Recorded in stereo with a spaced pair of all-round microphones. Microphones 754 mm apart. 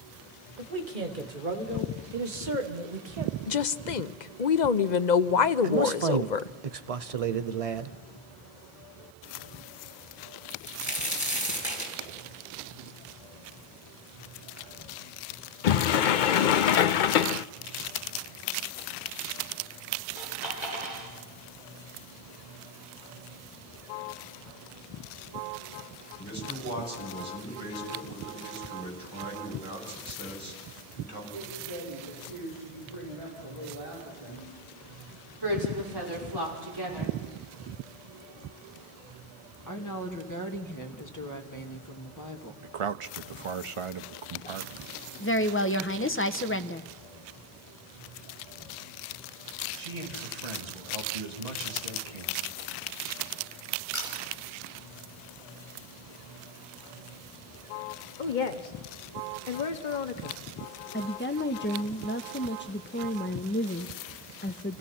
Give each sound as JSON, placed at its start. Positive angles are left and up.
{"t": 0.6, "sound": "a man speaking", "side_deg": -85, "distance_m": 2.5}
{"t": 3.5, "sound": "a woman speaking", "side_deg": 65, "distance_m": 0.8}
{"t": 5.6, "sound": "a man speaking", "side_deg": -45, "distance_m": 0.9}
{"t": 10.5, "sound": "a crack", "side_deg": 30, "distance_m": 4.5}
{"t": 15.6, "sound": "a sliding door", "side_deg": 75, "distance_m": 0.6}
{"t": 20.1, "sound": "a dropped coin", "side_deg": -60, "distance_m": 8.0}
{"t": 26.2, "sound": "a man speaking", "side_deg": 20, "distance_m": 6.5}
{"t": 31.3, "sound": "a woman speaking", "side_deg": -45, "distance_m": 5.0}
{"t": 35.4, "sound": "a woman speaking", "side_deg": -30, "distance_m": 6.0}
{"t": 39.7, "sound": "a woman speaking", "side_deg": 20, "distance_m": 2.0}
{"t": 42.6, "sound": "a man speaking", "side_deg": -45, "distance_m": 0.6}
{"t": 45.2, "sound": "a woman speaking", "side_deg": 15, "distance_m": 0.8}
{"t": 49.8, "sound": "a man speaking", "side_deg": -55, "distance_m": 3.0}
{"t": 53.9, "sound": "a camera shutter", "side_deg": -75, "distance_m": 6.0}
{"t": 58.2, "sound": "a woman speaking", "side_deg": 70, "distance_m": 1.1}
{"t": 60.9, "sound": "a woman speaking", "side_deg": 15, "distance_m": 0.6}